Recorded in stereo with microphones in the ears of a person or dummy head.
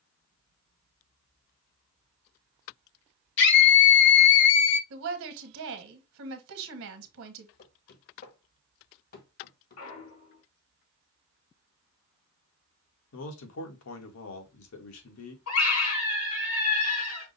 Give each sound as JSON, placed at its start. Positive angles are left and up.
{"t": 3.4, "sound": "a scream", "side_deg": 60, "distance_m": 2.5}
{"t": 4.9, "sound": "a woman speaking", "side_deg": -70, "distance_m": 1.2}
{"t": 7.6, "sound": "knocking", "side_deg": 55, "distance_m": 1.1}
{"t": 9.8, "sound": "a clunk", "side_deg": 80, "distance_m": 1.4}
{"t": 13.1, "sound": "a man speaking", "side_deg": 80, "distance_m": 1.2}
{"t": 15.5, "sound": "a scream", "side_deg": 80, "distance_m": 4.0}